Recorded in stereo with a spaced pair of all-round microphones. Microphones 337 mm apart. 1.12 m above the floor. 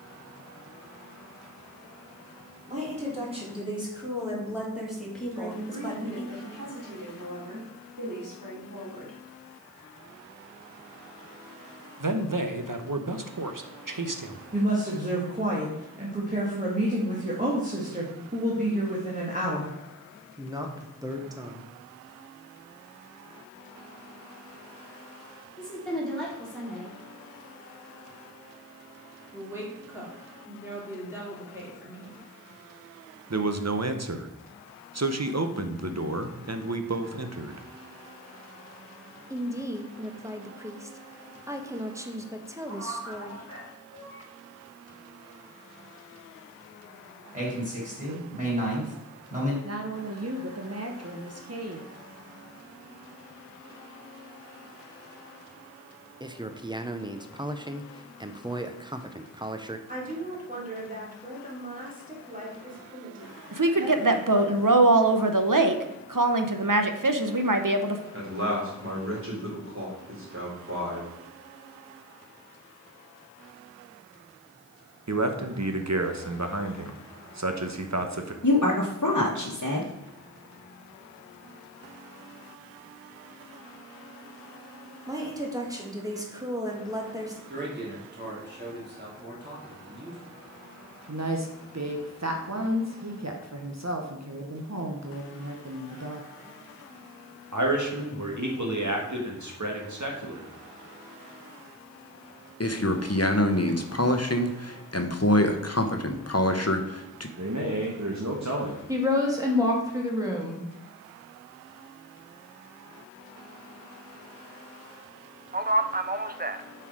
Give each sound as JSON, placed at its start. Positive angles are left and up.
{"t": 2.7, "sound": "a woman speaking", "side_deg": -20, "distance_m": 3.5}
{"t": 5.3, "sound": "a woman speaking", "side_deg": -65, "distance_m": 2.5}
{"t": 12.0, "sound": "a man speaking", "side_deg": -65, "distance_m": 0.8}
{"t": 14.5, "sound": "a woman speaking", "side_deg": -20, "distance_m": 1.4}
{"t": 20.4, "sound": "a man speaking", "side_deg": -10, "distance_m": 0.9}
{"t": 25.6, "sound": "a woman speaking", "side_deg": 0, "distance_m": 3.0}
{"t": 29.3, "sound": "a woman speaking", "side_deg": -10, "distance_m": 3.0}
{"t": 33.3, "sound": "a man speaking", "side_deg": -50, "distance_m": 0.7}
{"t": 39.3, "sound": "a woman speaking", "side_deg": -10, "distance_m": 0.8}
{"t": 42.7, "sound": "a man speaking", "side_deg": -55, "distance_m": 3.5}
{"t": 47.3, "sound": "a man speaking", "side_deg": -25, "distance_m": 3.5}
{"t": 49.6, "sound": "a woman speaking", "side_deg": -45, "distance_m": 0.7}
{"t": 56.2, "sound": "a man speaking", "side_deg": -15, "distance_m": 0.5}
{"t": 59.9, "sound": "a woman speaking", "side_deg": -25, "distance_m": 2.5}
{"t": 63.5, "sound": "a woman speaking", "side_deg": -70, "distance_m": 0.8}
{"t": 68.1, "sound": "a man speaking", "side_deg": -40, "distance_m": 3.0}
{"t": 75.1, "sound": "a man speaking", "side_deg": -55, "distance_m": 0.9}
{"t": 78.4, "sound": "a woman speaking", "side_deg": 60, "distance_m": 1.1}
{"t": 85.1, "sound": "a woman speaking", "side_deg": -10, "distance_m": 1.7}
{"t": 87.5, "sound": "a man speaking", "side_deg": -30, "distance_m": 3.0}
{"t": 91.1, "sound": "a woman speaking", "side_deg": -50, "distance_m": 1.0}
{"t": 97.5, "sound": "a man speaking", "side_deg": -60, "distance_m": 1.4}
{"t": 102.6, "sound": "a man speaking", "side_deg": 45, "distance_m": 0.8}
{"t": 107.4, "sound": "a man speaking", "side_deg": -55, "distance_m": 1.1}
{"t": 108.9, "sound": "a woman speaking", "side_deg": -10, "distance_m": 1.8}
{"t": 115.5, "sound": "a man speaking", "side_deg": -30, "distance_m": 0.5}